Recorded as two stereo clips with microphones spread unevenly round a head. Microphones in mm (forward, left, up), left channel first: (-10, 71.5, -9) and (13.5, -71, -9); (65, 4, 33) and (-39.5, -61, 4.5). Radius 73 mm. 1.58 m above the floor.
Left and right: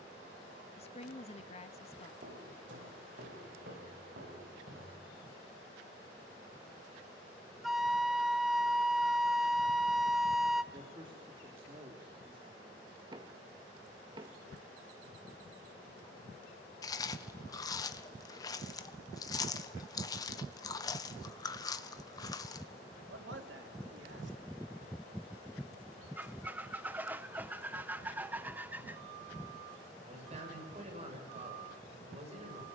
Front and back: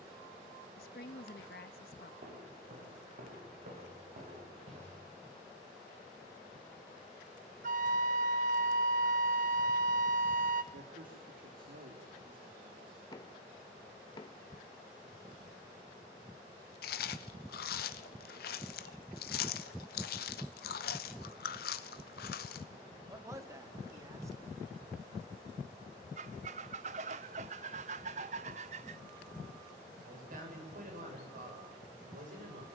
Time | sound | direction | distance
0.8 | a woman speaking | 50° left | 2 m
2.2 | footsteps | 115° right | 8 m
7.6 | a flute | 165° right | 0.8 m
10.7 | a man speaking | 140° right | 3.5 m
13.1 | knocking | 20° right | 1.6 m
16.8 | chewing | 30° left | 1.3 m
23.1 | a man speaking | 80° right | 3.5 m
26.2 | a squeak | 150° right | 0.6 m
30.0 | a man speaking | 130° right | 8 m